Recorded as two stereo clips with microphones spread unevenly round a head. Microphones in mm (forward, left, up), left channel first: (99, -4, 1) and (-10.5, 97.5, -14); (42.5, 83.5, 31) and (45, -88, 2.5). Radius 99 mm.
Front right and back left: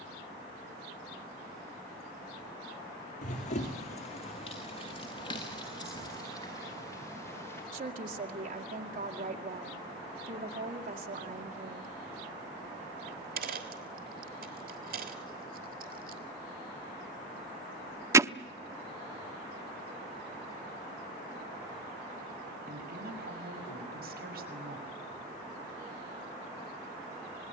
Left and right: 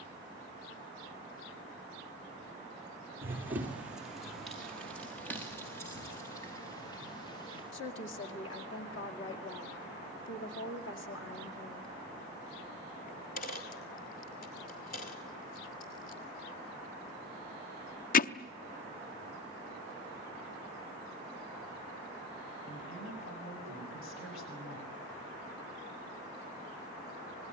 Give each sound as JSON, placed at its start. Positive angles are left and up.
{"t": 3.2, "sound": "running footsteps", "azimuth_deg": -10, "distance_m": 4.0}
{"t": 7.7, "sound": "a woman speaking", "azimuth_deg": 120, "distance_m": 2.0}
{"t": 13.1, "sound": "a dropped coin", "azimuth_deg": 125, "distance_m": 1.7}
{"t": 18.1, "sound": "hammering", "azimuth_deg": 65, "distance_m": 0.7}
{"t": 22.7, "sound": "a woman speaking", "azimuth_deg": 120, "distance_m": 5.0}